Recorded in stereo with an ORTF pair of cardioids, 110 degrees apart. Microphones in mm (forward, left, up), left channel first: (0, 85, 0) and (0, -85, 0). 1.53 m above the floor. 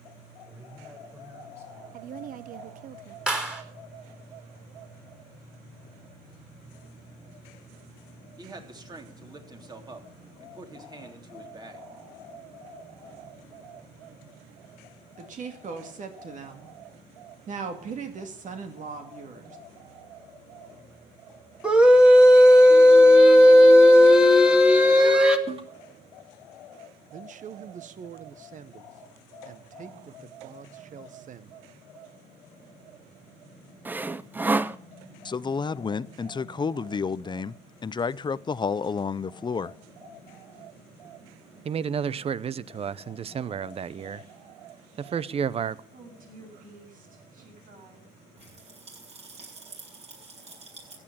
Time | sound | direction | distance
0.5 | a man speaking | 15° right | 6.5 m
1.9 | a woman speaking | 50° right | 0.9 m
3.3 | a clap | 5° right | 4 m
8.4 | a man speaking | 25° right | 3.5 m
15.2 | a woman speaking | 45° right | 2.5 m
21.6 | a scream | 5° right | 2.5 m
25.5 | a toilet flushing | 35° right | 2.5 m
27.1 | a man speaking | 45° right | 1.4 m
33.9 | sawing | 10° right | 0.6 m
35.2 | a man speaking | 25° left | 0.6 m
41.6 | a man speaking | 35° right | 0.8 m
45.9 | a woman speaking | 55° right | 8 m
48.4 | a pop | 40° right | 7.5 m